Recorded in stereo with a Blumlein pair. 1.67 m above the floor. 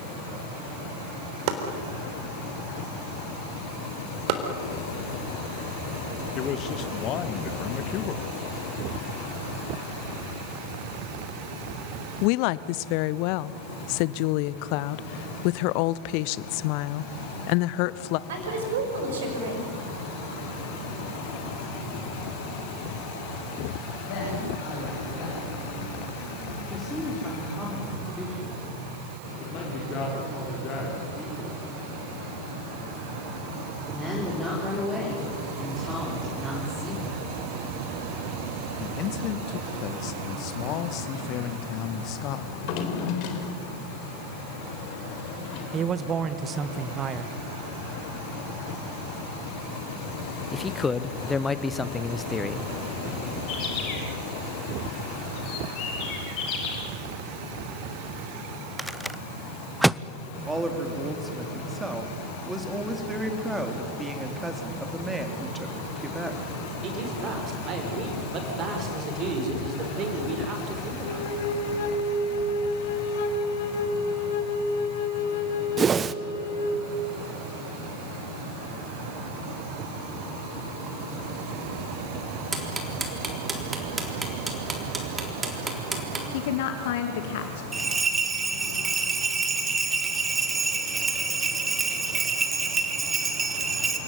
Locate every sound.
1.5 s chopping: 40° right, 3.5 m
6.3 s a man speaking: 35° left, 1.5 m
12.2 s a woman speaking: 45° left, 0.8 m
18.3 s a woman speaking: 60° right, 7 m
24.0 s a man speaking: 50° left, 10 m
26.7 s a man speaking: straight ahead, 5.5 m
29.4 s a man speaking: 35° left, 5.5 m
33.9 s a woman speaking: 5° left, 6 m
38.8 s a man speaking: 40° left, 2 m
42.5 s a drawer: 45° left, 3.5 m
45.7 s a man speaking: 25° right, 1.4 m
50.5 s a man speaking: 15° left, 1.2 m
53.5 s a bird: 40° left, 6 m
58.8 s a rattle: 5° right, 0.6 m
60.5 s a woman speaking: 5° right, 3.5 m
66.8 s a man speaking: 30° right, 6.5 m
71.0 s a flute: 55° left, 2.5 m
75.8 s a whoosh: 20° right, 0.8 m
82.5 s ticking: 15° right, 3.5 m
86.3 s a woman speaking: 50° left, 2 m
87.7 s a bell: 15° right, 3 m